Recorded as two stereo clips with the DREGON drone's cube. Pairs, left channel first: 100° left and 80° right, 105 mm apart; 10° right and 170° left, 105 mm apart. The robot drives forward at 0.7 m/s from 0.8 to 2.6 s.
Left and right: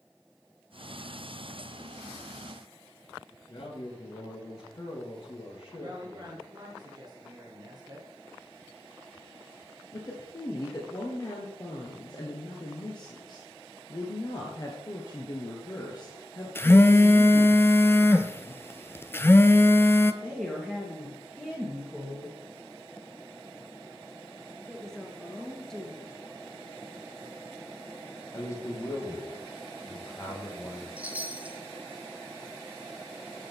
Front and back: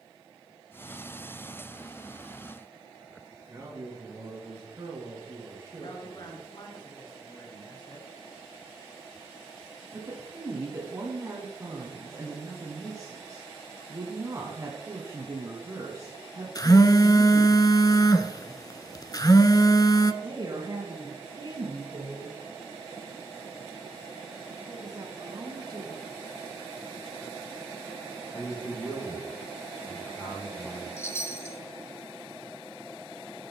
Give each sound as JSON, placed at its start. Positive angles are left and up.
{"t": 3.5, "sound": "a man speaking", "azimuth_deg": 110, "distance_m": 2.5}
{"t": 5.8, "sound": "a woman speaking", "azimuth_deg": -40, "distance_m": 2.0}
{"t": 9.9, "sound": "a woman speaking", "azimuth_deg": 125, "distance_m": 1.5}
{"t": 16.6, "sound": "a phone buzzing", "azimuth_deg": 35, "distance_m": 0.5}
{"t": 20.2, "sound": "a woman speaking", "azimuth_deg": 180, "distance_m": 1.7}
{"t": 24.7, "sound": "a woman speaking", "azimuth_deg": -175, "distance_m": 1.7}
{"t": 28.3, "sound": "a man speaking", "azimuth_deg": 45, "distance_m": 3.0}
{"t": 31.0, "sound": "a chime", "azimuth_deg": -25, "distance_m": 0.7}